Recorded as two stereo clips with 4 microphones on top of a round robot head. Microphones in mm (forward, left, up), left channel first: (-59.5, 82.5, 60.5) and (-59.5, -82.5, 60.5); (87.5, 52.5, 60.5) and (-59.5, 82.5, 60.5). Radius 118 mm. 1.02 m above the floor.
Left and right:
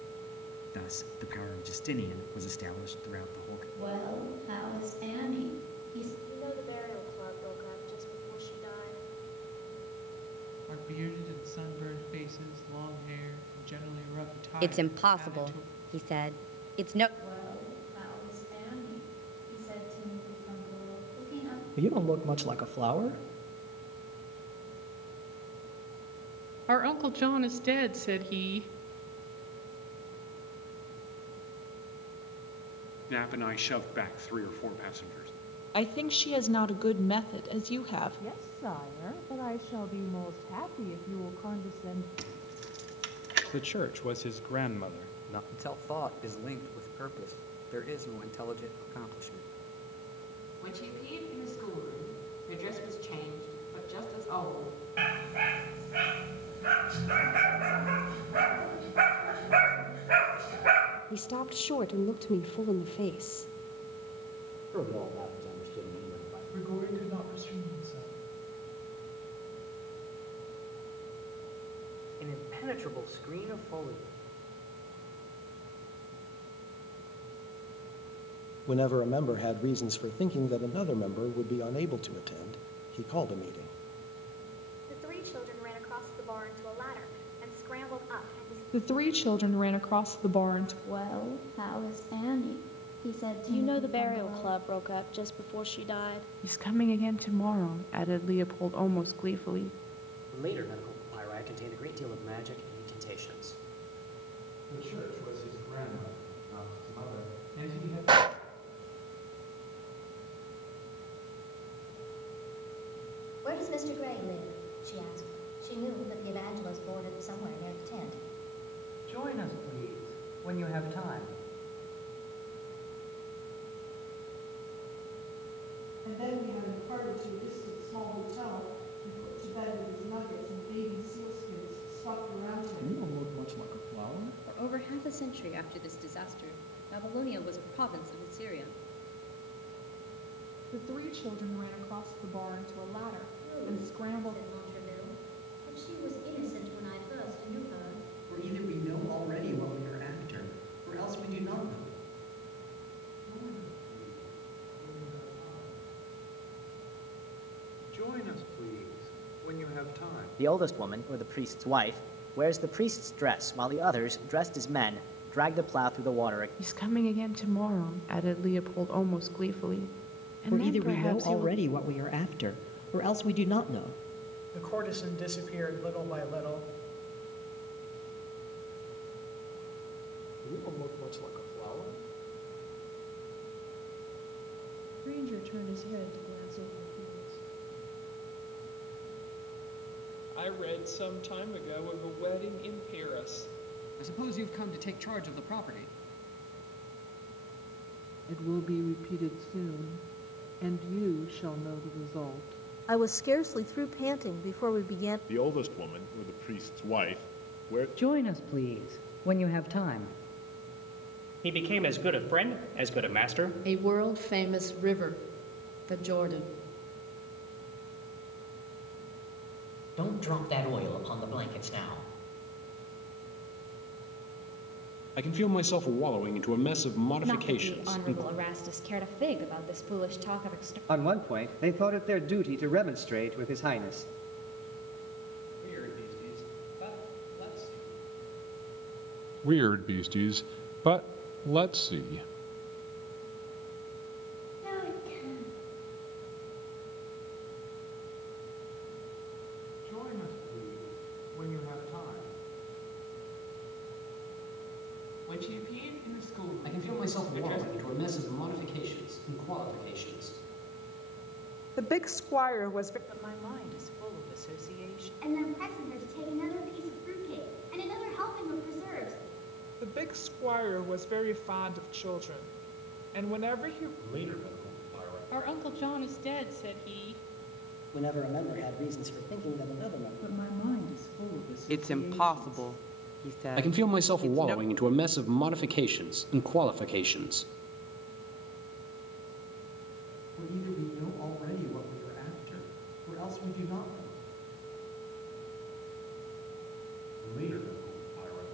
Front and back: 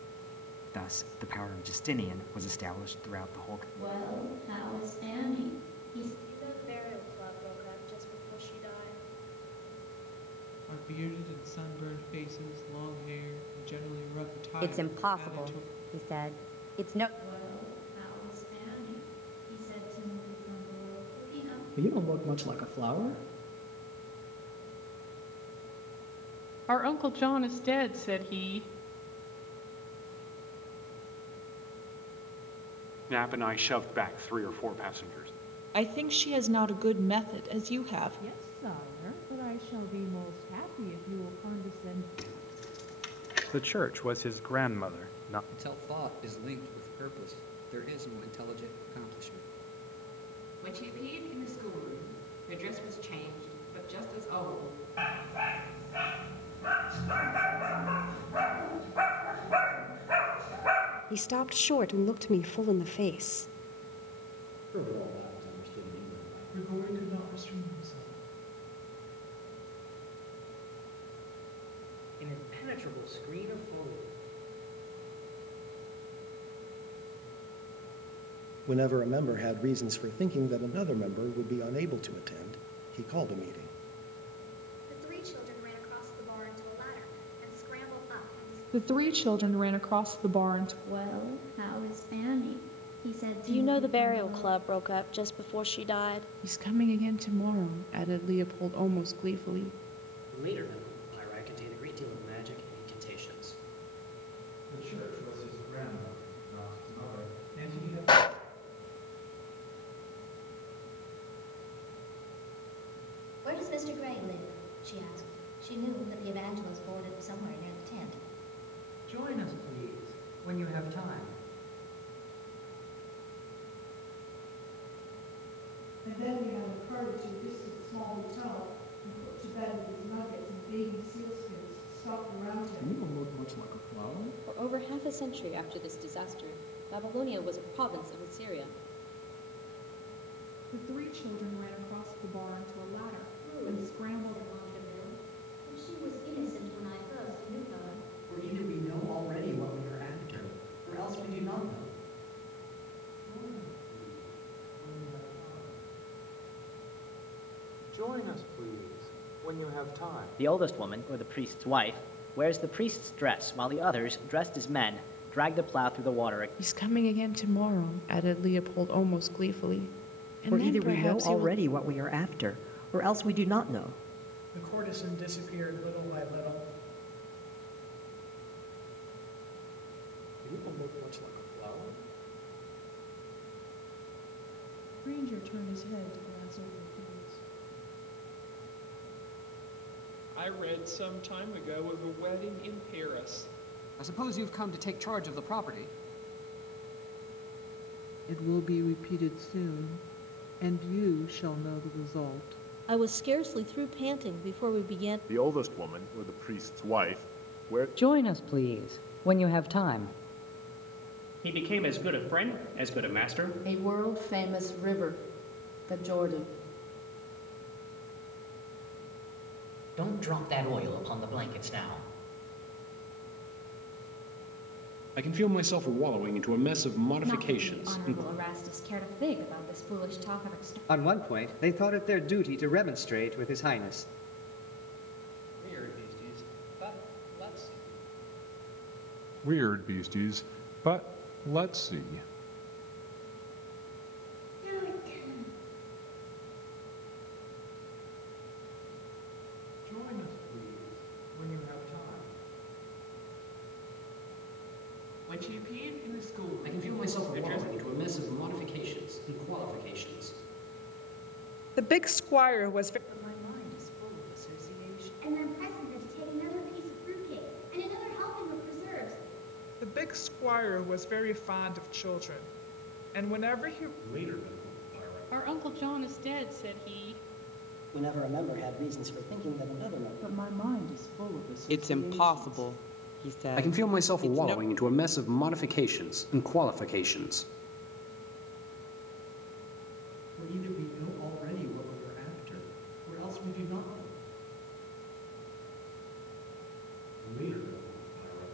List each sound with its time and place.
0.7 s a man speaking: 70° left, 1.4 m
3.8 s a woman speaking: 130° right, 8 m
6.2 s a woman speaking: 155° left, 4.5 m
10.7 s a woman speaking: 55° right, 1.6 m
14.6 s a woman speaking: 120° right, 0.6 m
17.2 s a woman speaking: 165° right, 7 m
21.8 s a man speaking: 140° right, 1.2 m
26.7 s a woman speaking: 90° right, 0.9 m
33.1 s a man speaking: 90° left, 1.3 m
35.7 s a woman speaking: 135° left, 1.0 m
38.2 s a woman speaking: 165° left, 1.1 m
42.2 s keys jangling: 100° right, 1.8 m
43.5 s a man speaking: 60° left, 0.7 m
45.5 s a man speaking: 165° left, 1.5 m
50.6 s a woman speaking: 160° left, 9.5 m
55.0 s a dog barking: 115° right, 1.8 m
61.1 s a woman speaking: 30° left, 0.7 m
64.7 s a man speaking: 165° right, 3 m
66.5 s a woman speaking: 165° right, 6.5 m
72.2 s a man speaking: 165° right, 3 m
78.7 s a man speaking: 145° left, 1.0 m
84.9 s a woman speaking: 170° right, 3 m
88.7 s a woman speaking: 130° left, 0.9 m
90.8 s a woman speaking: 155° left, 1.4 m
93.5 s a woman speaking: 35° left, 0.6 m
96.4 s a woman speaking: 170° left, 0.9 m
100.3 s a man speaking: 160° right, 3.5 m
104.7 s a man speaking: 150° right, 9 m
108.1 s breathing: 45° right, 0.6 m
113.4 s a woman speaking: 165° left, 7 m
119.1 s a man speaking: 170° left, 6.5 m
126.0 s a woman speaking: 140° right, 9 m
132.8 s a man speaking: 55° right, 1.6 m
134.5 s a woman speaking: 120° left, 2.5 m
140.7 s a woman speaking: 150° right, 2.0 m
143.4 s a woman speaking: 105° right, 4.5 m
148.3 s a man speaking: 105° right, 8 m
153.2 s a man speaking: 110° right, 7 m
157.9 s a man speaking: 105° left, 3 m
160.4 s a man speaking: 70° right, 0.8 m
166.6 s a woman speaking: 5° left, 0.8 m
170.5 s a man speaking: 100° left, 0.8 m
174.5 s a man speaking: 175° left, 4 m
180.4 s a man speaking: 155° left, 3 m
185.1 s a woman speaking: 60° right, 1.5 m
190.3 s a woman speaking: 135° left, 2 m
194.0 s a man speaking: 55° left, 1.2 m
198.3 s a woman speaking: 5° right, 0.5 m
202.9 s a woman speaking: 155° left, 0.6 m
205.3 s a man speaking: 100° left, 0.8 m
208.0 s a man speaking: 45° left, 0.5 m
211.4 s a man speaking: 135° right, 2 m
213.7 s a woman speaking: 115° right, 1.8 m
220.0 s a man speaking: 145° left, 5 m
225.2 s a man speaking: 140° left, 1.3 m
227.2 s a woman speaking: 130° right, 2.5 m
230.9 s a man speaking: 40° right, 0.6 m
235.6 s a man speaking: 130° left, 6.5 m
239.4 s a man speaking: 135° right, 0.6 m
244.6 s a child speaking: 170° left, 7.5 m
249.8 s a man speaking: 170° left, 9 m
255.3 s a woman speaking: 145° left, 6 m
256.6 s a man speaking: 155° left, 9.5 m
261.8 s a woman speaking: 15° left, 0.6 m
263.1 s a woman speaking: 175° right, 3.5 m
265.2 s a woman speaking: 175° right, 10 m
269.8 s a woman speaking: 30° right, 0.8 m
274.0 s a man speaking: 150° right, 4 m
275.3 s a woman speaking: 135° left, 2.5 m
277.9 s a man speaking: 130° left, 3.5 m
280.2 s a woman speaking: 105° left, 1.8 m
281.7 s a woman speaking: 10° left, 0.7 m
283.6 s a man speaking: 65° right, 0.9 m
290.4 s a man speaking: 160° left, 8.5 m
297.2 s a man speaking: straight behind, 6 m